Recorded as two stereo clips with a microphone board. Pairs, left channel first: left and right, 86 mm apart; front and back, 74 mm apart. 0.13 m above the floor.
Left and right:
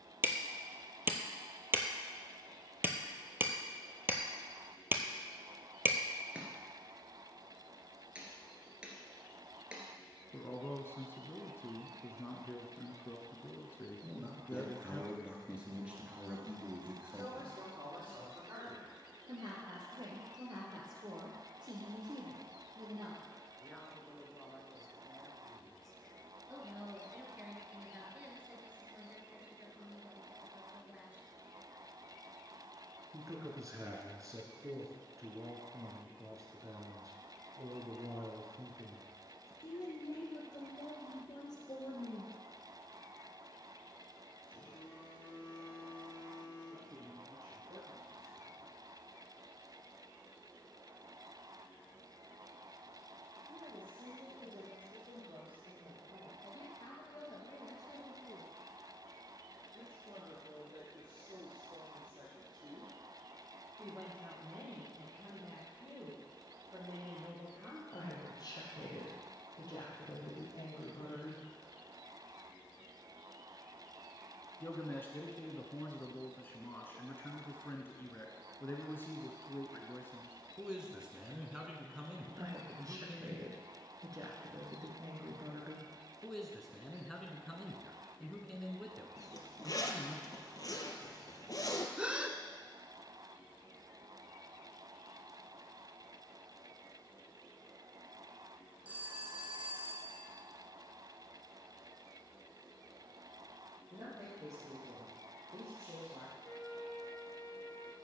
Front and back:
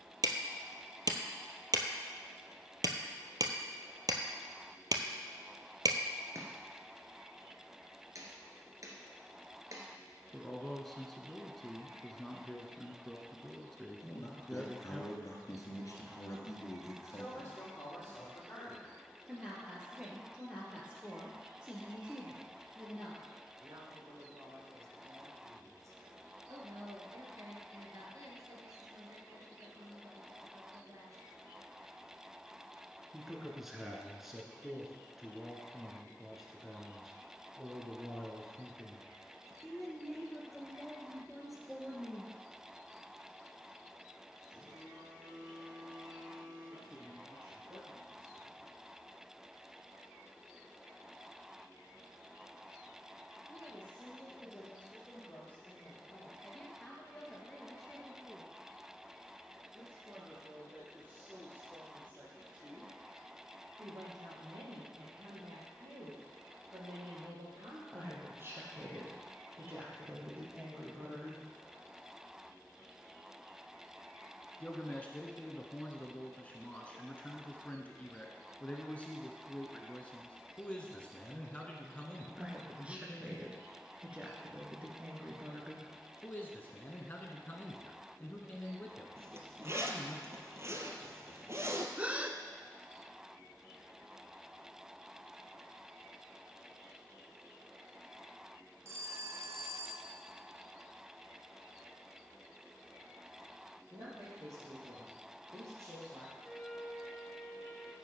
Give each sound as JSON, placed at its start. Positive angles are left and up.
{"t": 0.2, "sound": "hammering", "azimuth_deg": -155, "distance_m": 0.9}
{"t": 6.3, "sound": "chopping", "azimuth_deg": -165, "distance_m": 2.0}
{"t": 10.3, "sound": "a man speaking", "azimuth_deg": 85, "distance_m": 1.3}
{"t": 14.0, "sound": "a man speaking", "azimuth_deg": -20, "distance_m": 2.0}
{"t": 17.1, "sound": "a man speaking", "azimuth_deg": -60, "distance_m": 5.0}
{"t": 19.3, "sound": "a woman speaking", "azimuth_deg": -105, "distance_m": 3.0}
{"t": 23.6, "sound": "a woman speaking", "azimuth_deg": 175, "distance_m": 1.9}
{"t": 26.5, "sound": "a woman speaking", "azimuth_deg": -165, "distance_m": 2.5}
{"t": 33.1, "sound": "a man speaking", "azimuth_deg": -95, "distance_m": 2.0}
{"t": 39.6, "sound": "a woman speaking", "azimuth_deg": 90, "distance_m": 2.5}
{"t": 44.5, "sound": "a phone buzzing", "azimuth_deg": 95, "distance_m": 3.0}
{"t": 46.7, "sound": "a man speaking", "azimuth_deg": -115, "distance_m": 4.5}
{"t": 53.5, "sound": "a woman speaking", "azimuth_deg": -65, "distance_m": 4.0}
{"t": 56.4, "sound": "a woman speaking", "azimuth_deg": 85, "distance_m": 2.5}
{"t": 59.7, "sound": "a woman speaking", "azimuth_deg": -115, "distance_m": 4.0}
{"t": 63.8, "sound": "a woman speaking", "azimuth_deg": -155, "distance_m": 5.0}
{"t": 67.9, "sound": "a woman speaking", "azimuth_deg": 125, "distance_m": 3.0}
{"t": 74.6, "sound": "a man speaking", "azimuth_deg": 55, "distance_m": 1.2}
{"t": 80.6, "sound": "a man speaking", "azimuth_deg": -30, "distance_m": 1.5}
{"t": 82.4, "sound": "a woman speaking", "azimuth_deg": -115, "distance_m": 2.0}
{"t": 86.2, "sound": "a man speaking", "azimuth_deg": 5, "distance_m": 1.2}
{"t": 89.2, "sound": "a zipper", "azimuth_deg": 130, "distance_m": 1.1}
{"t": 92.0, "sound": "a gasp", "azimuth_deg": -145, "distance_m": 0.7}
{"t": 98.8, "sound": "a phone ringing", "azimuth_deg": -155, "distance_m": 1.3}
{"t": 103.9, "sound": "a man speaking", "azimuth_deg": -135, "distance_m": 4.0}
{"t": 106.4, "sound": "a flute", "azimuth_deg": 75, "distance_m": 2.0}